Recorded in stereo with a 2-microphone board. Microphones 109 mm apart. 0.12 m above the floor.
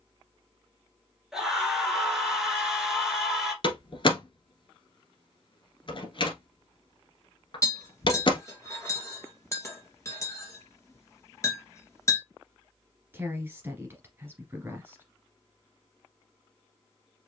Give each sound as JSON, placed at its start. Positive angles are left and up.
{"t": 1.3, "sound": "a scream", "side_deg": -5, "distance_m": 2.0}
{"t": 3.6, "sound": "a door slam", "side_deg": 50, "distance_m": 1.2}
{"t": 7.6, "sound": "tapping", "side_deg": 25, "distance_m": 2.0}
{"t": 13.1, "sound": "a woman speaking", "side_deg": -20, "distance_m": 1.9}